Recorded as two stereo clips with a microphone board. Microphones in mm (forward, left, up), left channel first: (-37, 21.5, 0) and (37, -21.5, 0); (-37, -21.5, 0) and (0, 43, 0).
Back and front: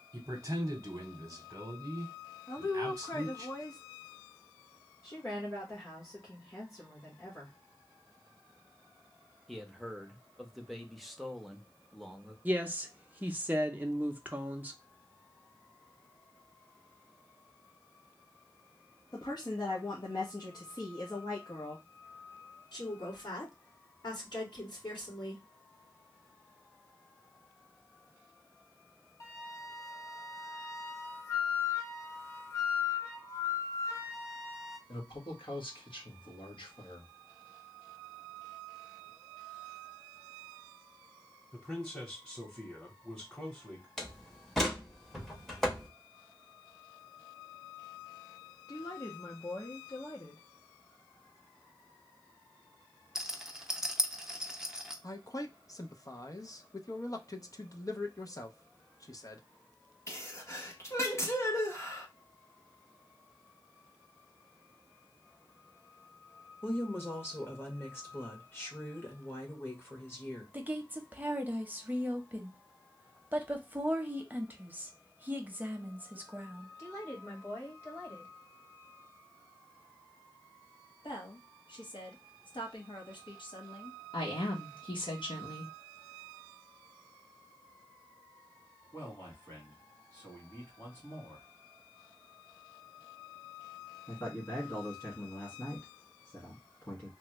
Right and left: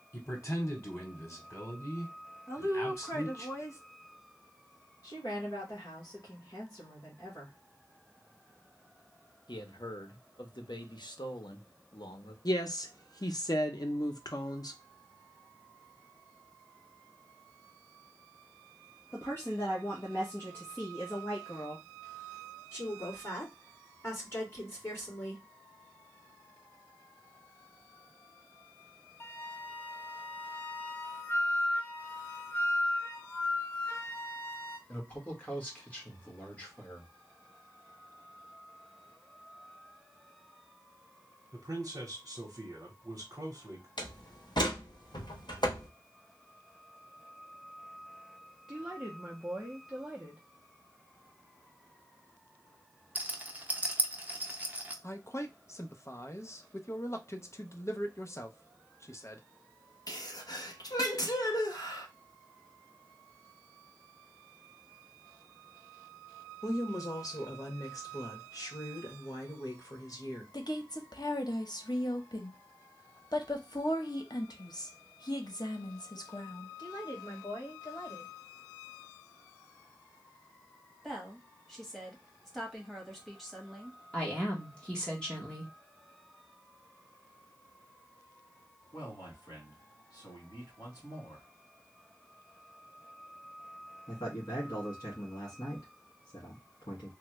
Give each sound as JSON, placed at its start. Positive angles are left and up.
{"t": 0.1, "sound": "a man speaking", "azimuth_deg": -70, "distance_m": 0.9}
{"t": 2.5, "sound": "a woman speaking", "azimuth_deg": -170, "distance_m": 0.9}
{"t": 5.0, "sound": "a woman speaking", "azimuth_deg": -155, "distance_m": 1.3}
{"t": 9.5, "sound": "a man speaking", "azimuth_deg": -120, "distance_m": 0.7}
{"t": 12.4, "sound": "a woman speaking", "azimuth_deg": -95, "distance_m": 0.5}
{"t": 19.1, "sound": "a woman speaking", "azimuth_deg": -175, "distance_m": 0.9}
{"t": 22.7, "sound": "a woman speaking", "azimuth_deg": -175, "distance_m": 2.0}
{"t": 29.2, "sound": "a flute", "azimuth_deg": -170, "distance_m": 0.6}
{"t": 34.9, "sound": "a man speaking", "azimuth_deg": 175, "distance_m": 1.5}
{"t": 41.5, "sound": "a man speaking", "azimuth_deg": 70, "distance_m": 0.9}
{"t": 44.0, "sound": "a door slam", "azimuth_deg": -120, "distance_m": 0.8}
{"t": 48.7, "sound": "a woman speaking", "azimuth_deg": 140, "distance_m": 0.7}
{"t": 53.1, "sound": "a rattle", "azimuth_deg": 45, "distance_m": 0.6}
{"t": 55.0, "sound": "a man speaking", "azimuth_deg": -165, "distance_m": 0.6}
{"t": 60.1, "sound": "a sneeze", "azimuth_deg": -150, "distance_m": 0.9}
{"t": 66.6, "sound": "a woman speaking", "azimuth_deg": -150, "distance_m": 1.3}
{"t": 70.5, "sound": "a woman speaking", "azimuth_deg": -100, "distance_m": 0.8}
{"t": 76.8, "sound": "a woman speaking", "azimuth_deg": -150, "distance_m": 1.5}
{"t": 81.0, "sound": "a woman speaking", "azimuth_deg": 155, "distance_m": 1.4}
{"t": 84.1, "sound": "a woman speaking", "azimuth_deg": 160, "distance_m": 1.0}
{"t": 88.9, "sound": "a man speaking", "azimuth_deg": -155, "distance_m": 2.5}
{"t": 94.1, "sound": "a man speaking", "azimuth_deg": -140, "distance_m": 1.6}